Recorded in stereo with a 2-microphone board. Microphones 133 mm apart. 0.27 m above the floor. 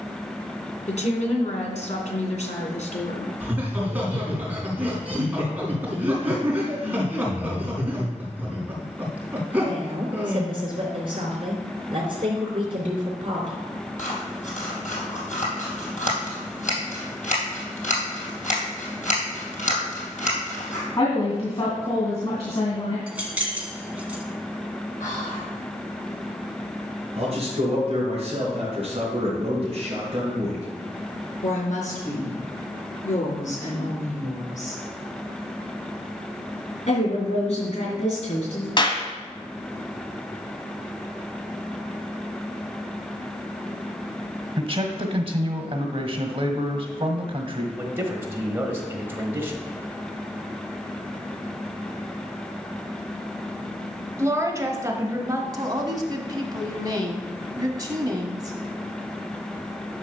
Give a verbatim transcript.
The two men in red stopped on either side of the store. "Well," said Missus Whitley softly, "let's think what we can do for Polly." I believed he felt cold as much as anyone else. "I'll just go up there myself after supper and load the shotgun and wait." "For I must be yours and only yours." Everyone rose and drank this toast. We checked the continual emigration of laborers from the country. What difference do you notice in its rendition? Laura dressed up and heard not tell all these good people your name, your two names.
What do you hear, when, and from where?
0.9 s a woman speaking: 60° left (ahead or behind), 2 m
3.4 s laughter: 15° right (ahead or behind), 3.5 m
9.6 s a woman speaking: 40° right (ahead or behind), 3 m
14.0 s scissors: 70° left (ahead or behind), 3.5 m
21.0 s a woman speaking: 40° left (ahead or behind), 2.5 m
23.1 s keys jangling: 10° right (ahead or behind), 1.6 m
25.0 s whispering: 70° left (ahead or behind), 4 m
27.2 s a man speaking: 45° right (ahead or behind), 2.5 m
31.4 s a woman speaking: 70° left (ahead or behind), 4 m
36.9 s a woman speaking: 55° left (ahead or behind), 4.5 m
38.8 s a clap: 40° left (ahead or behind), 1.2 m
44.6 s a man speaking: 40° right (ahead or behind), 1.4 m
47.8 s a man speaking: 15° right (ahead or behind), 1.5 m
54.2 s a woman speaking: 20° right (ahead or behind), 1.3 m
55.5 s a woman speaking: 30° right (ahead or behind), 1.7 m